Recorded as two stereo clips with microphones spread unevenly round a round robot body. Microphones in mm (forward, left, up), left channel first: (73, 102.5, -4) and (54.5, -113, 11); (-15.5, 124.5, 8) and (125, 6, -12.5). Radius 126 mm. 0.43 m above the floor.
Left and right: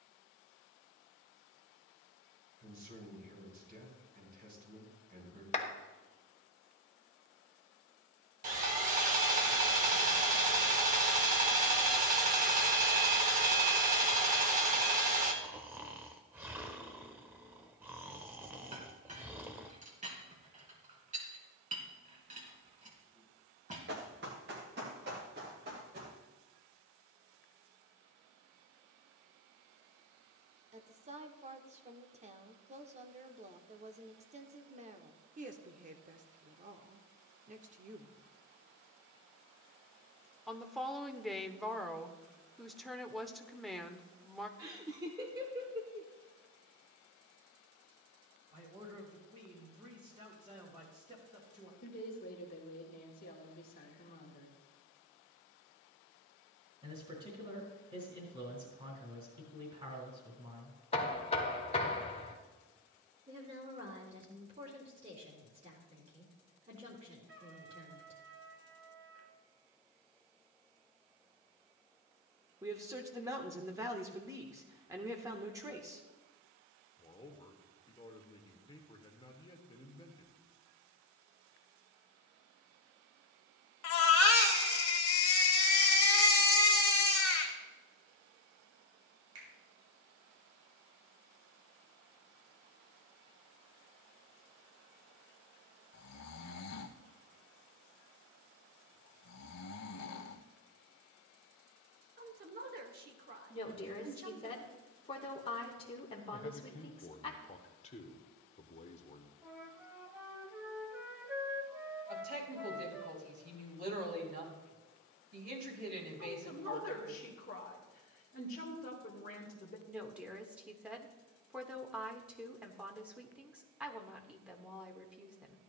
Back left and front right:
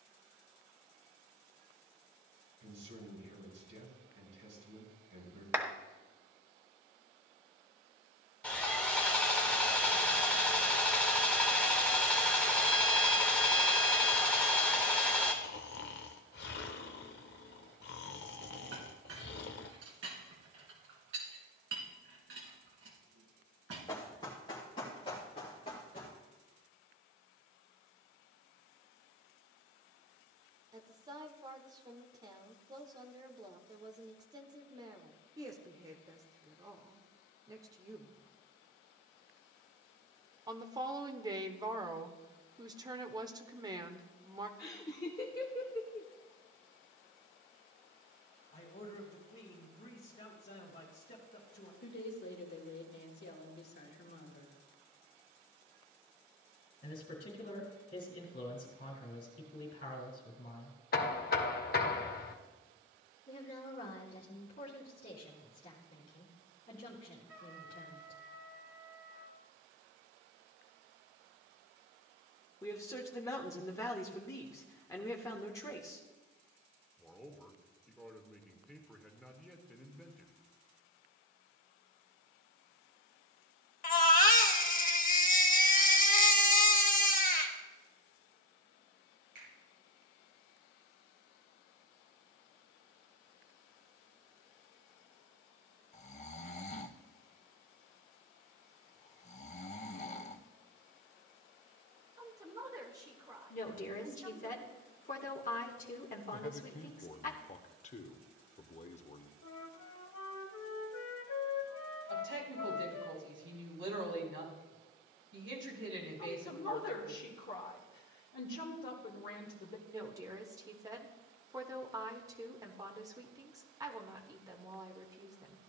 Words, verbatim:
Concerning Herod's death and testament and burial. At the side farthest from the town, close under a bluff, there was an extensive meadow. He has behaved best through it all, next to you, Mother. On the following day, Varro, whose turn it was to command, marked... By order of the Queen, three stout Zyobites stepped up to our... Two days later, they laid Nancy Ellen beside her mother. In this particular, his influence upon her was equally powerless with mine. We have now arrived at an important station in staff thinking, a junction, we may term it. We have searched the mountains and the valleys for leagues, and we have found no trace. Moreover, the art of making paper had not yet been invented. She cried. No, dearest, he said, for though I, too, am fond of sweet things, I... Puck, too, for Blazewarden. Of technical difficulties, he knew literally nothing. The intricate and evasive... Oh, mother, she cried, and jumped up and ran to the bed. No, dearest, he said, for though I, too, am fond of sweet things, I will not eat them while I refuse them.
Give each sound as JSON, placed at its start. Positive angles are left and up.
{"t": 2.6, "sound": "a man speaking", "azimuth_deg": -45, "distance_m": 4.5}
{"t": 5.5, "sound": "a clap", "azimuth_deg": 35, "distance_m": 1.4}
{"t": 8.4, "sound": "sawing", "azimuth_deg": -130, "distance_m": 1.2}
{"t": 15.4, "sound": "snoring", "azimuth_deg": 180, "distance_m": 0.5}
{"t": 18.7, "sound": "a clink", "azimuth_deg": -40, "distance_m": 3.0}
{"t": 23.9, "sound": "running footsteps", "azimuth_deg": -145, "distance_m": 2.5}
{"t": 30.7, "sound": "a woman speaking", "azimuth_deg": -70, "distance_m": 0.9}
{"t": 35.4, "sound": "a woman speaking", "azimuth_deg": -80, "distance_m": 0.8}
{"t": 40.5, "sound": "a woman speaking", "azimuth_deg": 0, "distance_m": 0.9}
{"t": 44.6, "sound": "laughter", "azimuth_deg": -155, "distance_m": 0.8}
{"t": 48.5, "sound": "a man speaking", "azimuth_deg": -160, "distance_m": 3.0}
{"t": 51.8, "sound": "a woman speaking", "azimuth_deg": 125, "distance_m": 2.5}
{"t": 56.8, "sound": "a man speaking", "azimuth_deg": -165, "distance_m": 4.0}
{"t": 60.9, "sound": "knocking", "azimuth_deg": 135, "distance_m": 1.1}
{"t": 63.3, "sound": "a woman speaking", "azimuth_deg": -160, "distance_m": 3.5}
{"t": 67.3, "sound": "a trumpet", "azimuth_deg": -70, "distance_m": 2.5}
{"t": 72.6, "sound": "a man speaking", "azimuth_deg": -155, "distance_m": 1.1}
{"t": 77.0, "sound": "a man speaking", "azimuth_deg": 45, "distance_m": 1.4}
{"t": 83.8, "sound": "a baby crying", "azimuth_deg": 95, "distance_m": 1.2}
{"t": 89.3, "sound": "a finger snap", "azimuth_deg": -100, "distance_m": 5.5}
{"t": 95.9, "sound": "snoring", "azimuth_deg": 85, "distance_m": 0.8}
{"t": 102.2, "sound": "a woman speaking", "azimuth_deg": -95, "distance_m": 1.4}
{"t": 103.5, "sound": "a woman speaking", "azimuth_deg": 125, "distance_m": 1.3}
{"t": 106.3, "sound": "a man speaking", "azimuth_deg": 110, "distance_m": 0.9}
{"t": 109.4, "sound": "a flute", "azimuth_deg": 180, "distance_m": 0.8}
{"t": 112.1, "sound": "a woman speaking", "azimuth_deg": -55, "distance_m": 3.0}
{"t": 116.2, "sound": "a woman speaking", "azimuth_deg": 120, "distance_m": 1.5}
{"t": 119.9, "sound": "a woman speaking", "azimuth_deg": -10, "distance_m": 1.3}